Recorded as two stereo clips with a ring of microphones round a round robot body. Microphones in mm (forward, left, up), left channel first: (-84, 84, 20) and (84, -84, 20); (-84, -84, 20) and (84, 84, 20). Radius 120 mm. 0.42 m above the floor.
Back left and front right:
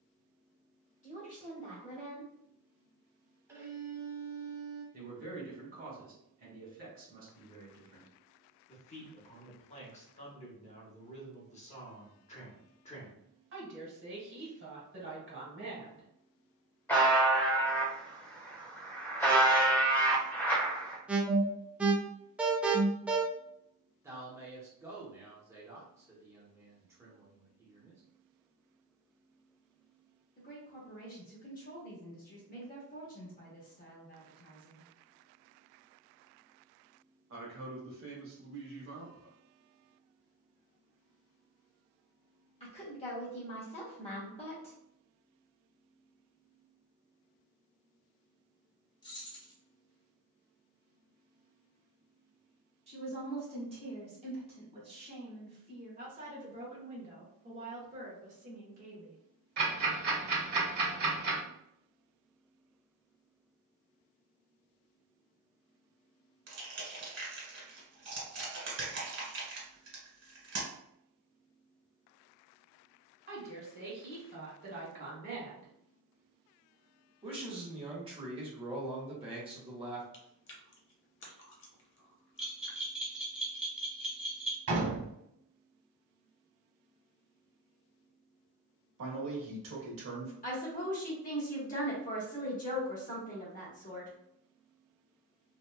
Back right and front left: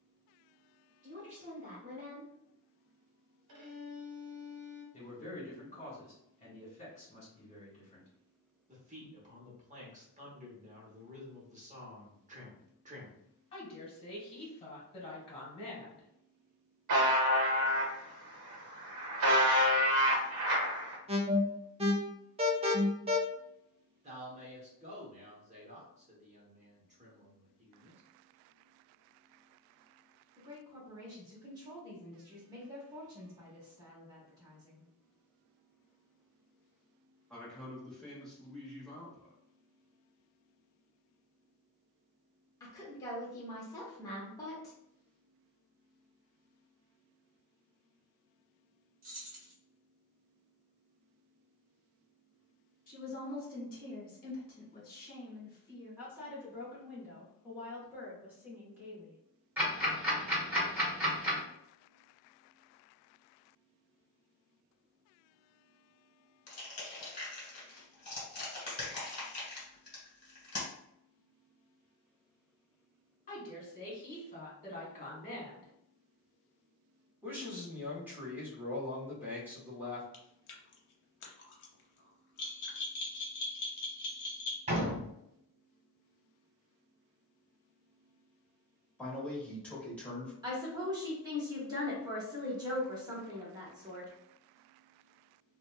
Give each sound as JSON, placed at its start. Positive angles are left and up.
{"t": 1.0, "sound": "a woman speaking", "azimuth_deg": 90, "distance_m": 1.3}
{"t": 3.5, "sound": "a violin", "azimuth_deg": 35, "distance_m": 0.8}
{"t": 4.9, "sound": "a man speaking", "azimuth_deg": -85, "distance_m": 1.7}
{"t": 8.7, "sound": "a man speaking", "azimuth_deg": 90, "distance_m": 1.0}
{"t": 13.5, "sound": "a woman speaking", "azimuth_deg": -75, "distance_m": 1.8}
{"t": 16.9, "sound": "a buzzer", "azimuth_deg": 55, "distance_m": 0.9}
{"t": 21.1, "sound": "an alarm", "azimuth_deg": 35, "distance_m": 0.5}
{"t": 24.0, "sound": "a man speaking", "azimuth_deg": 20, "distance_m": 1.0}
{"t": 30.4, "sound": "a woman speaking", "azimuth_deg": 110, "distance_m": 0.9}
{"t": 37.3, "sound": "a man speaking", "azimuth_deg": -50, "distance_m": 1.2}
{"t": 42.6, "sound": "a woman speaking", "azimuth_deg": 165, "distance_m": 0.8}
{"t": 49.0, "sound": "keys jangling", "azimuth_deg": 75, "distance_m": 1.0}
{"t": 52.9, "sound": "a woman speaking", "azimuth_deg": -100, "distance_m": 1.5}
{"t": 56.0, "sound": "a woman speaking", "azimuth_deg": -30, "distance_m": 1.0}
{"t": 59.6, "sound": "ticking", "azimuth_deg": -30, "distance_m": 1.8}
{"t": 66.5, "sound": "crushing", "azimuth_deg": -80, "distance_m": 1.8}
{"t": 73.3, "sound": "a woman speaking", "azimuth_deg": -85, "distance_m": 1.6}
{"t": 77.2, "sound": "a man speaking", "azimuth_deg": -25, "distance_m": 1.1}
{"t": 80.1, "sound": "chewing", "azimuth_deg": 180, "distance_m": 0.6}
{"t": 82.4, "sound": "a bell", "azimuth_deg": -130, "distance_m": 0.9}
{"t": 84.7, "sound": "a door slam", "azimuth_deg": -20, "distance_m": 1.7}
{"t": 89.0, "sound": "a man speaking", "azimuth_deg": -50, "distance_m": 1.3}
{"t": 90.4, "sound": "a woman speaking", "azimuth_deg": 110, "distance_m": 1.1}